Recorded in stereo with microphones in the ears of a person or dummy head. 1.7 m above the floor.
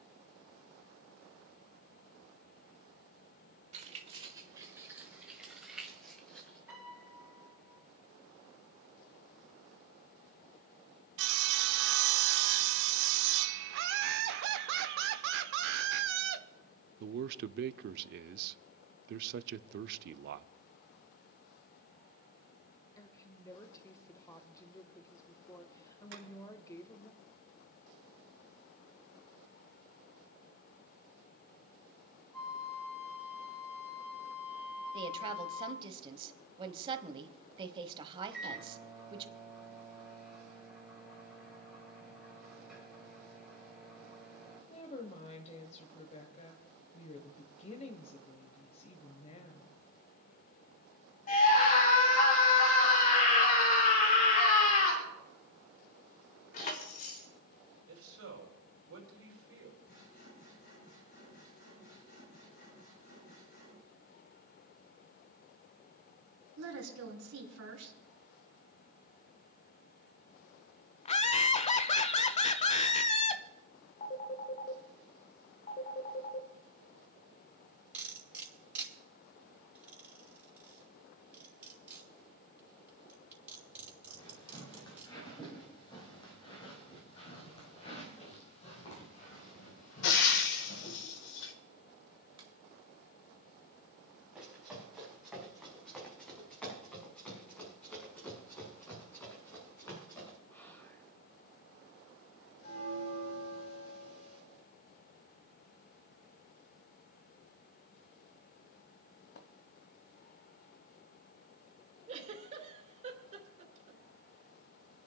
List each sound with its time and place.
3.7 s keys jangling: 35° right (ahead or behind), 1.3 m; by 6.6 s 10° left (ahead or behind), 2.5 m
6.7 s a piano: 5° right (ahead or behind), 8.5 m
11.2 s sawing: 70° right (ahead or behind), 0.8 m
13.7 s laughter: 55° right (ahead or behind), 0.8 m
17.0 s a man speaking: 60° right (ahead or behind), 0.5 m
23.0 s a woman speaking: 15° left (ahead or behind), 1.3 m
26.1 s chopping: 70° right (ahead or behind), 3.5 m
32.3 s a flute: 5° left (ahead or behind), 5.5 m
34.9 s a woman speaking: 35° right (ahead or behind), 1.0 m
38.3 s a microwave: centre (ahead or behind), 6.5 m
44.7 s a woman speaking: 35° left (ahead or behind), 1.0 m
51.3 s a scream: 50° left (ahead or behind), 3 m
56.5 s keys jangling: 50° left (ahead or behind), 1.6 m
57.9 s a man speaking: 75° right (ahead or behind), 5 m
59.9 s sawing: 60° left (ahead or behind), 9 m
66.6 s a woman speaking: 75° right (ahead or behind), 3.5 m
71.0 s laughter: 40° left (ahead or behind), 0.6 m
74.0 s a phone ringing: 45° left (ahead or behind), 1.3 m
77.9 s cutlery clinking: 15° right (ahead or behind), 2.5 m
84.2 s footsteps: 25° left (ahead or behind), 6 m; by 91.0 s 50° left (ahead or behind), 3.5 m
90.0 s frying: 65° left (ahead or behind), 1.2 m
92.4 s a finger snap: 20° right (ahead or behind), 1.7 m
94.3 s running footsteps: 5° right (ahead or behind), 6.5 m; by 100.4 s 20° left (ahead or behind), 9.5 m
100.5 s whispering: 15° left (ahead or behind), 1.6 m
102.6 s a bell: 40° left (ahead or behind), 5.5 m
109.3 s a splash: 70° left (ahead or behind), 1.1 m
112.1 s a giggle: 45° right (ahead or behind), 3 m